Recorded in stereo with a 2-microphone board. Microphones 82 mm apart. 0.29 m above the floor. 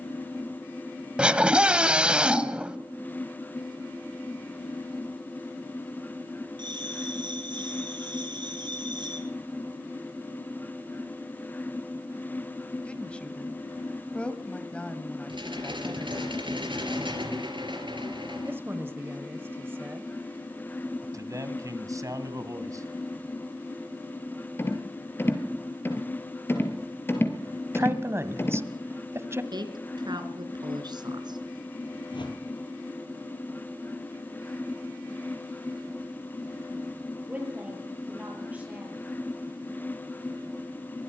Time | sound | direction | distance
1.2 | a scream | 15° right (ahead or behind) | 1.2 m
6.6 | a bell | 70° right (ahead or behind) | 3 m
12.8 | a woman speaking | 15° left (ahead or behind) | 2 m
15.3 | dishes clattering | 80° right | 3 m
18.5 | a woman speaking | 25° right (ahead or behind) | 1.1 m
21.0 | a man speaking | 45° right (ahead or behind) | 2 m
24.6 | a rattle | 30° left (ahead or behind) | 2.5 m
27.8 | a woman speaking | 30° right (ahead or behind) | 1.5 m
29.5 | a woman speaking | 65° right (ahead or behind) | 3 m
32.1 | a whoosh | 75° left (ahead or behind) | 3 m
37.3 | a woman speaking | 15° right (ahead or behind) | 6.5 m